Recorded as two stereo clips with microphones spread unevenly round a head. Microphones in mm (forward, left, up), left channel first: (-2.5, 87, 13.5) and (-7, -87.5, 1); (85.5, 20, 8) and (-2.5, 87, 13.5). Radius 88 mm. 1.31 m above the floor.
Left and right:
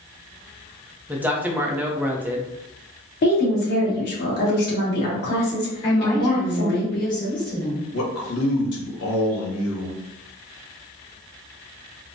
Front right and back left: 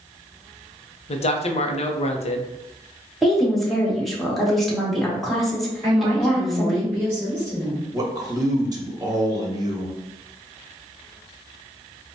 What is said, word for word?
doctor Martineau grunted. Bathing was very usual, at least among the upper classes. I might have been more to be of service to them. What clue do all of you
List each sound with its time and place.
1.1 s a man speaking: 10° right, 0.6 m
3.2 s a woman speaking: 50° left, 1.6 m
5.8 s a woman speaking: 75° left, 1.9 m
7.9 s a man speaking: 85° left, 1.3 m